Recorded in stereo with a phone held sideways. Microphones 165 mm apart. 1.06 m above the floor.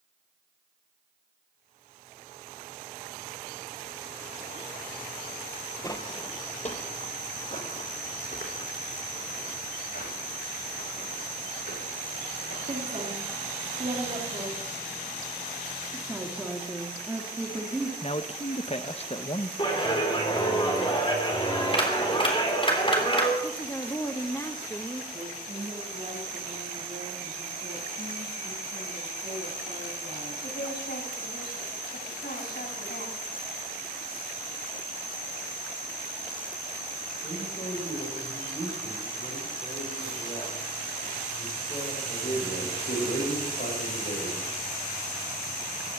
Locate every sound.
5.8 s footsteps: 20° left (ahead or behind), 1.4 m; by 12.6 s 70° left (ahead or behind), 7.5 m
12.7 s a woman speaking: 40° right (ahead or behind), 2.5 m
15.9 s a woman speaking: 10° right (ahead or behind), 1.8 m
18.0 s a man speaking: 40° left (ahead or behind), 0.8 m
19.6 s a clap: 30° left (ahead or behind), 3.5 m
23.4 s a woman speaking: 20° left (ahead or behind), 0.8 m
25.1 s a woman speaking: 55° right (ahead or behind), 7 m
30.4 s a woman speaking: 85° left, 6.5 m
37.2 s a man speaking: 35° left (ahead or behind), 4 m
42.2 s a man speaking: 75° left (ahead or behind), 6 m